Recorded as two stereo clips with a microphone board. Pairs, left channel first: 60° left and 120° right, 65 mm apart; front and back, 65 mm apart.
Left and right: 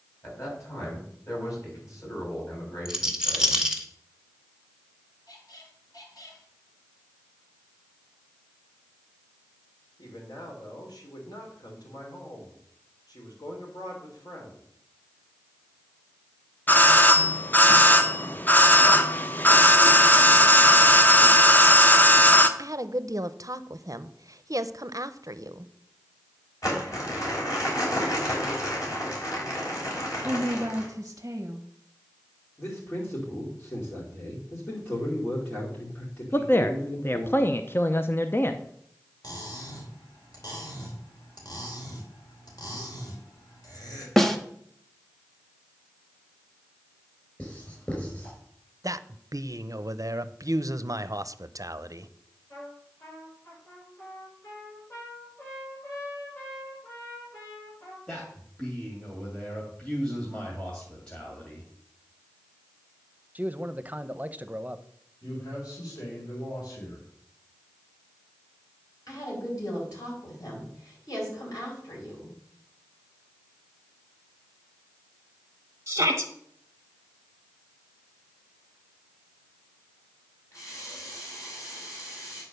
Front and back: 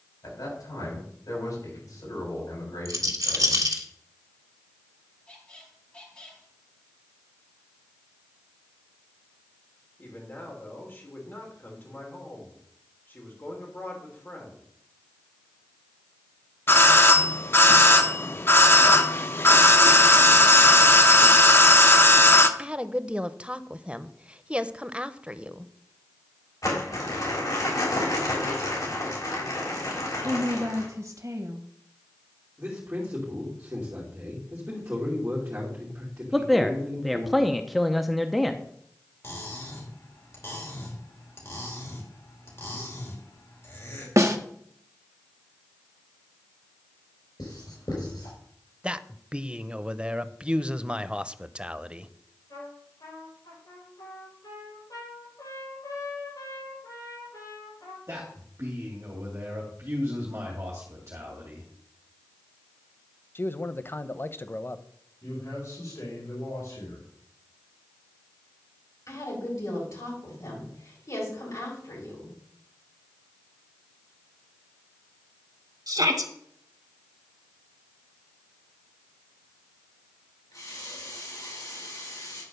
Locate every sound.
0.2 s a man speaking: 20° left, 6 m
2.9 s a rattle: 160° left, 1.5 m
5.3 s a squeak: 75° left, 3 m
10.0 s a man speaking: 60° left, 3 m
16.7 s a doorbell: 20° left, 0.7 m
22.6 s a woman speaking: 110° right, 0.5 m
26.6 s crumpling: 30° left, 3.5 m
30.2 s a woman speaking: 165° right, 1.2 m
32.6 s a man speaking: 115° left, 2.5 m
36.3 s a man speaking: 90° left, 0.6 m
39.2 s cutlery clinking: 45° left, 3 m
44.2 s a snare drum: 145° left, 0.9 m
47.4 s writing: 5° right, 4.5 m
48.8 s a man speaking: 110° right, 0.5 m
52.5 s a trumpet: 20° left, 7 m
58.1 s a man speaking: 135° left, 2.5 m
63.4 s a man speaking: 55° right, 0.6 m
65.2 s a man speaking: 35° left, 4 m
69.1 s a woman speaking: 30° left, 4.5 m
75.9 s a shout: 170° right, 1.3 m
80.5 s a running tap: 20° left, 5 m